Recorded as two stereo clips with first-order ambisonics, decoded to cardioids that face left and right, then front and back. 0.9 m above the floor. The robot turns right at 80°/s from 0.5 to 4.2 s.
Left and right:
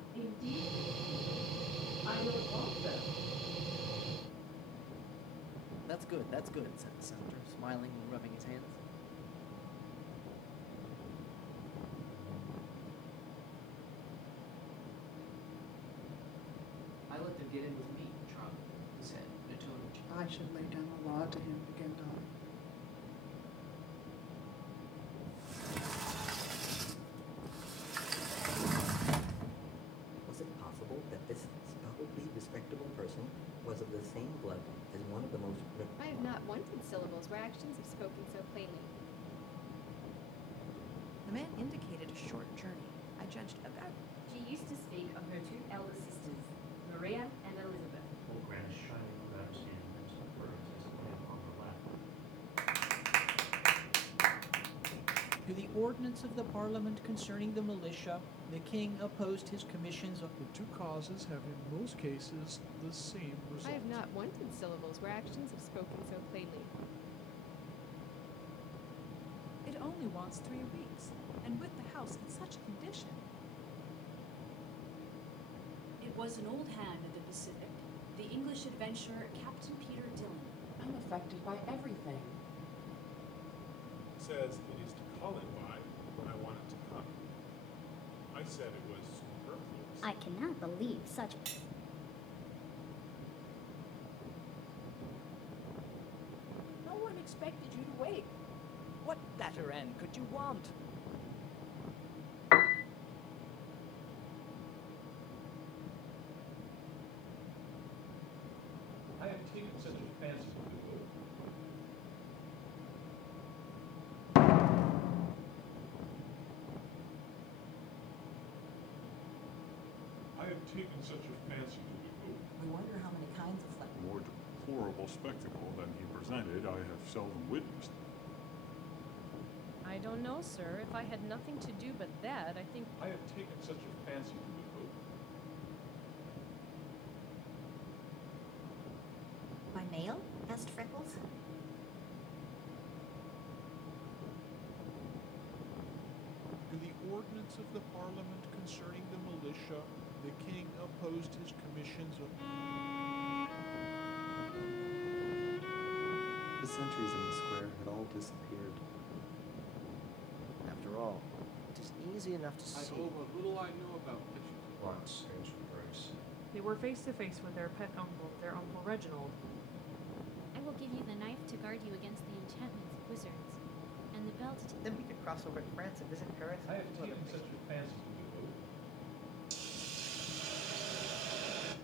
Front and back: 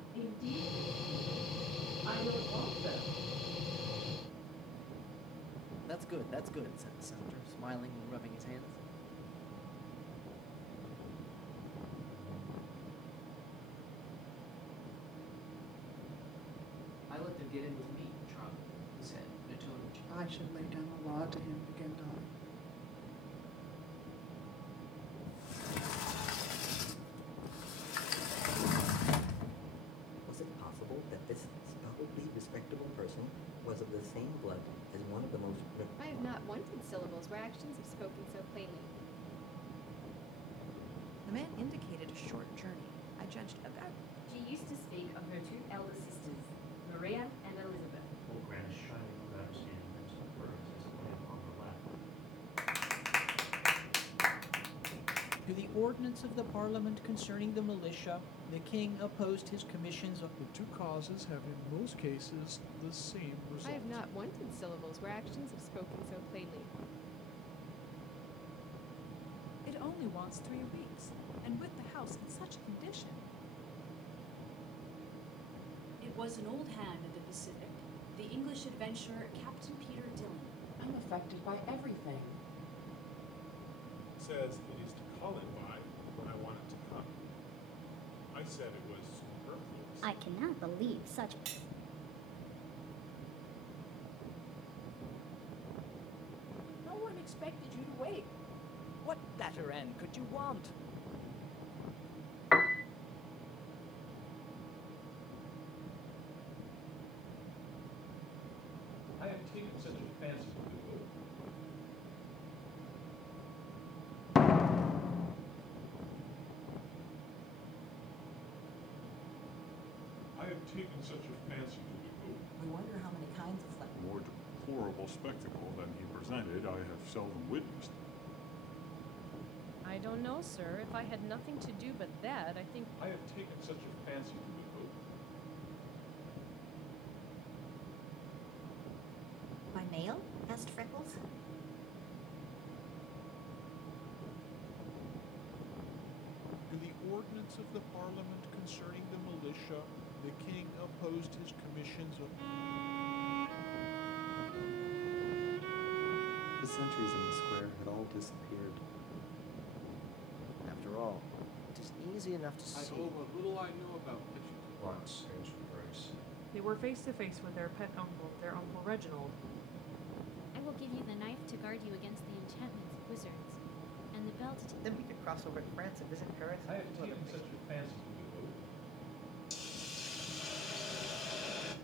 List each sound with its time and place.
0.1 s a woman speaking: 5° left, 8 m; by 3.1 s 145° right, 8 m
5.9 s a man speaking: 80° left, 1.7 m
12.1 s a ringtone: 105° left, 1.8 m
17.1 s a woman speaking: 85° right, 8.5 m
20.1 s a woman speaking: 90° left, 2 m
25.3 s a sliding door: 20° right, 1.7 m
30.3 s a man speaking: 20° left, 3.5 m
36.0 s a woman speaking: 90° left, 2.0 m
41.3 s a woman speaking: 160° right, 0.9 m
44.3 s a woman speaking: 40° right, 6 m
48.3 s a man speaking: 95° right, 8.5 m
52.6 s a clap: 80° right, 0.8 m
55.5 s a man speaking: 10° right, 1.1 m
60.4 s a man speaking: 10° right, 0.7 m
63.6 s a woman speaking: 80° left, 0.6 m
69.7 s a woman speaking: 15° left, 1.2 m
76.0 s a woman speaking: 120° right, 2.5 m
80.8 s a woman speaking: 15° left, 6 m
84.2 s a man speaking: 40° left, 4.5 m
90.0 s a woman speaking: 160° left, 1.5 m
91.5 s cutlery clinking: 135° right, 2.5 m
96.8 s a man speaking: 75° left, 2.5 m
99.0 s a man speaking: 40° left, 0.6 m
102.5 s a piano: 75° left, 0.8 m
109.2 s a man speaking: 60° right, 5.5 m
114.3 s a door slam: 70° left, 0.5 m
120.4 s a man speaking: 75° right, 6.5 m
122.6 s a woman speaking: 110° right, 5 m
124.0 s a man speaking: 45° left, 2 m
129.8 s a woman speaking: 155° right, 0.7 m
133.0 s a man speaking: 25° left, 4.5 m
139.7 s a woman speaking: 165° right, 1.8 m
146.7 s a man speaking: 25° right, 0.8 m
152.4 s a violin: 160° left, 1.1 m
156.6 s a man speaking: 10° left, 2.5 m
160.7 s a man speaking: 40° right, 0.6 m
162.7 s a man speaking: 45° right, 2.5 m
164.8 s a man speaking: 100° right, 6.5 m
166.5 s a woman speaking: 145° right, 1.6 m
170.5 s a woman speaking: 35° right, 1.1 m
174.8 s a man speaking: 175° left, 1.4 m
176.7 s a man speaking: 115° right, 4.5 m
179.5 s a hiss: 65° right, 2 m